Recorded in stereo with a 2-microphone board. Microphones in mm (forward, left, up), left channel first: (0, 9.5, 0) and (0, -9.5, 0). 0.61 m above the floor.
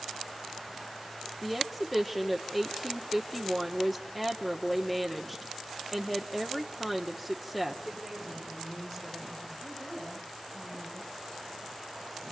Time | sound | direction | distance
1.4 | a woman speaking | 5° left (ahead or behind) | 1.4 m
7.8 | a woman speaking | 5° left (ahead or behind) | 9.5 m
9.6 | a woman speaking | centre (ahead or behind) | 7 m